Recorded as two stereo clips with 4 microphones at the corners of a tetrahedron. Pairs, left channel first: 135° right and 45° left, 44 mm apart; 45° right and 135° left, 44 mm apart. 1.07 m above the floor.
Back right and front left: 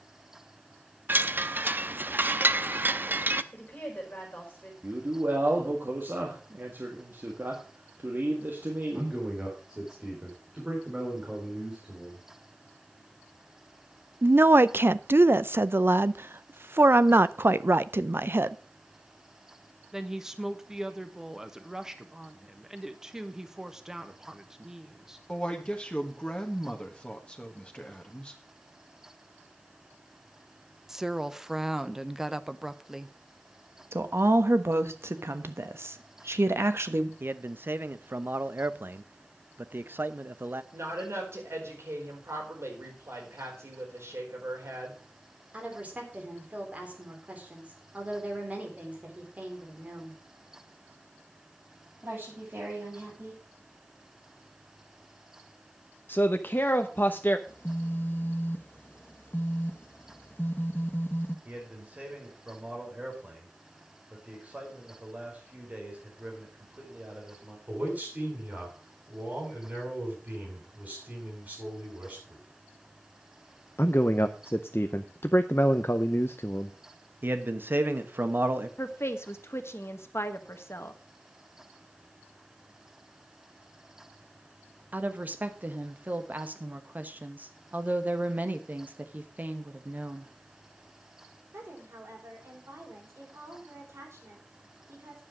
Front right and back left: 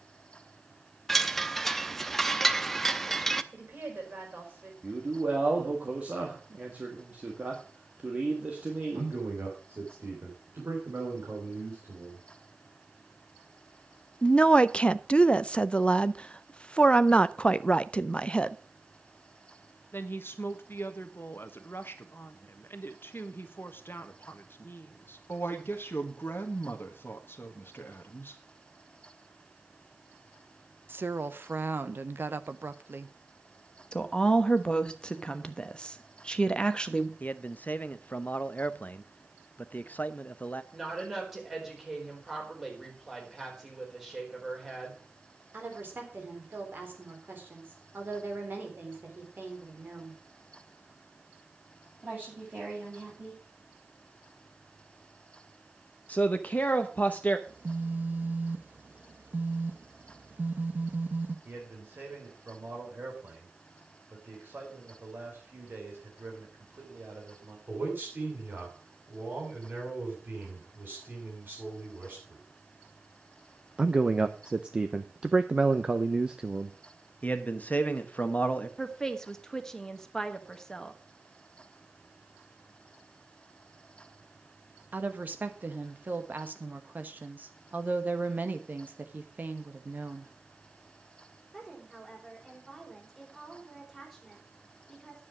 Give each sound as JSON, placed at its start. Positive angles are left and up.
{"t": 1.1, "sound": "a chime", "azimuth_deg": 40, "distance_m": 0.6}
{"t": 3.5, "sound": "a woman speaking", "azimuth_deg": 175, "distance_m": 4.5}
{"t": 4.8, "sound": "a man speaking", "azimuth_deg": 85, "distance_m": 1.8}
{"t": 8.9, "sound": "a man speaking", "azimuth_deg": 115, "distance_m": 3.5}
{"t": 14.2, "sound": "a woman speaking", "azimuth_deg": 20, "distance_m": 0.5}
{"t": 19.9, "sound": "a woman speaking", "azimuth_deg": -35, "distance_m": 1.2}
{"t": 25.3, "sound": "a woman speaking", "azimuth_deg": -70, "distance_m": 1.4}
{"t": 30.9, "sound": "a woman speaking", "azimuth_deg": 125, "distance_m": 0.7}
{"t": 33.9, "sound": "a woman speaking", "azimuth_deg": 25, "distance_m": 1.1}
{"t": 37.2, "sound": "a man speaking", "azimuth_deg": 5, "distance_m": 0.7}
{"t": 40.7, "sound": "a woman speaking", "azimuth_deg": 55, "distance_m": 4.5}
{"t": 45.5, "sound": "a woman speaking", "azimuth_deg": 100, "distance_m": 3.5}
{"t": 52.0, "sound": "a woman speaking", "azimuth_deg": 85, "distance_m": 7.5}
{"t": 56.1, "sound": "a man speaking", "azimuth_deg": -90, "distance_m": 0.7}
{"t": 57.5, "sound": "a phone buzzing", "azimuth_deg": -175, "distance_m": 0.7}
{"t": 61.5, "sound": "a man speaking", "azimuth_deg": 105, "distance_m": 5.0}
{"t": 67.7, "sound": "a man speaking", "azimuth_deg": 100, "distance_m": 8.5}
{"t": 73.8, "sound": "a man speaking", "azimuth_deg": -155, "distance_m": 0.6}
{"t": 77.2, "sound": "a man speaking", "azimuth_deg": 10, "distance_m": 1.3}
{"t": 78.8, "sound": "a woman speaking", "azimuth_deg": -120, "distance_m": 1.2}
{"t": 84.9, "sound": "a woman speaking", "azimuth_deg": 95, "distance_m": 1.2}
{"t": 91.5, "sound": "a woman speaking", "azimuth_deg": 50, "distance_m": 4.5}